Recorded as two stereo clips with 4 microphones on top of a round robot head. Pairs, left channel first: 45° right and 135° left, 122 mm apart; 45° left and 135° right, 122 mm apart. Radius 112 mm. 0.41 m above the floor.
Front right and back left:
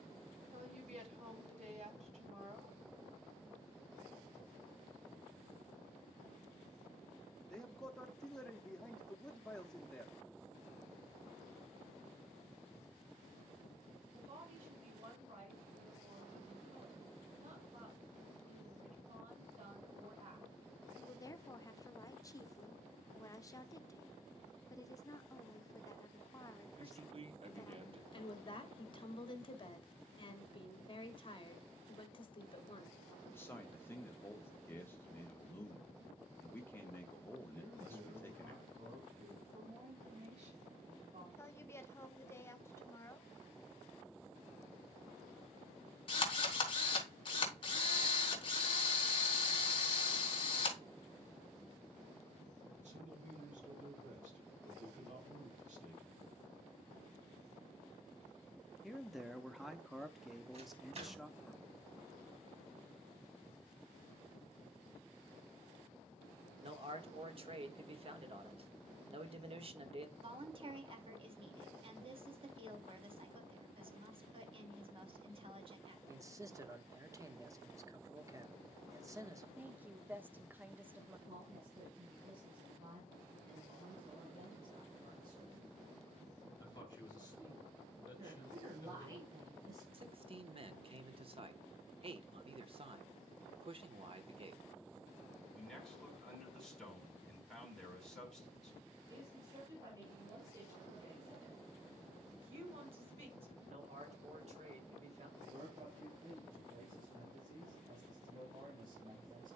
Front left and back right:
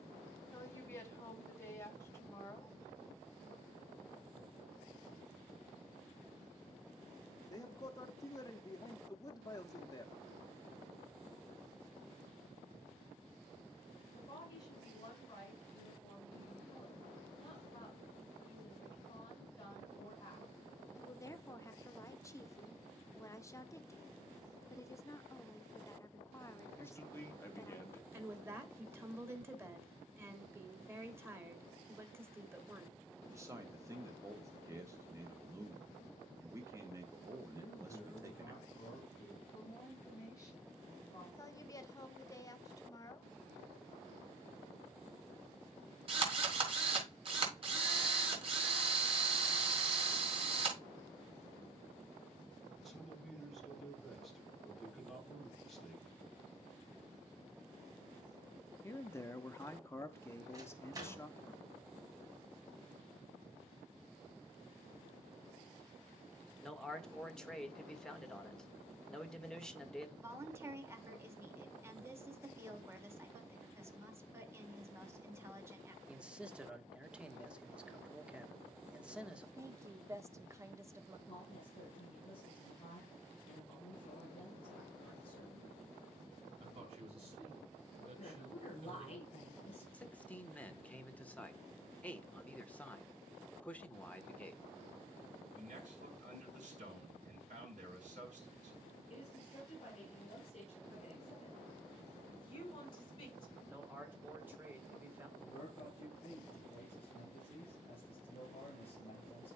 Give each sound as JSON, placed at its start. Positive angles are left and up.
{"t": 0.5, "sound": "a woman speaking", "azimuth_deg": 110, "distance_m": 3.0}
{"t": 7.5, "sound": "a man speaking", "azimuth_deg": 35, "distance_m": 0.8}
{"t": 14.1, "sound": "a woman speaking", "azimuth_deg": 100, "distance_m": 5.5}
{"t": 20.9, "sound": "a woman speaking", "azimuth_deg": -5, "distance_m": 0.9}
{"t": 26.8, "sound": "a man speaking", "azimuth_deg": 110, "distance_m": 1.9}
{"t": 28.1, "sound": "a woman speaking", "azimuth_deg": -70, "distance_m": 1.8}
{"t": 33.3, "sound": "a man speaking", "azimuth_deg": -100, "distance_m": 1.2}
{"t": 37.5, "sound": "a man speaking", "azimuth_deg": 110, "distance_m": 4.5}
{"t": 39.5, "sound": "a woman speaking", "azimuth_deg": 105, "distance_m": 4.0}
{"t": 41.4, "sound": "a woman speaking", "azimuth_deg": 5, "distance_m": 1.2}
{"t": 46.1, "sound": "a drill", "azimuth_deg": -90, "distance_m": 2.5}
{"t": 52.8, "sound": "a man speaking", "azimuth_deg": 135, "distance_m": 3.0}
{"t": 58.8, "sound": "a man speaking", "azimuth_deg": 50, "distance_m": 0.8}
{"t": 60.5, "sound": "a microwave", "azimuth_deg": 165, "distance_m": 2.5}
{"t": 66.6, "sound": "a man speaking", "azimuth_deg": 130, "distance_m": 1.5}
{"t": 70.2, "sound": "a woman speaking", "azimuth_deg": 160, "distance_m": 1.9}
{"t": 76.1, "sound": "a man speaking", "azimuth_deg": 155, "distance_m": 1.1}
{"t": 79.6, "sound": "a woman speaking", "azimuth_deg": -165, "distance_m": 0.8}
{"t": 81.3, "sound": "a woman speaking", "azimuth_deg": 85, "distance_m": 5.5}
{"t": 86.6, "sound": "a man speaking", "azimuth_deg": -100, "distance_m": 3.0}
{"t": 88.2, "sound": "a woman speaking", "azimuth_deg": 85, "distance_m": 5.0}
{"t": 89.9, "sound": "a man speaking", "azimuth_deg": 120, "distance_m": 1.2}
{"t": 95.5, "sound": "a man speaking", "azimuth_deg": -130, "distance_m": 4.0}
{"t": 99.1, "sound": "a woman speaking", "azimuth_deg": 80, "distance_m": 4.0}
{"t": 102.3, "sound": "a woman speaking", "azimuth_deg": 95, "distance_m": 4.5}
{"t": 103.7, "sound": "a man speaking", "azimuth_deg": 150, "distance_m": 3.0}
{"t": 105.4, "sound": "a man speaking", "azimuth_deg": 80, "distance_m": 4.5}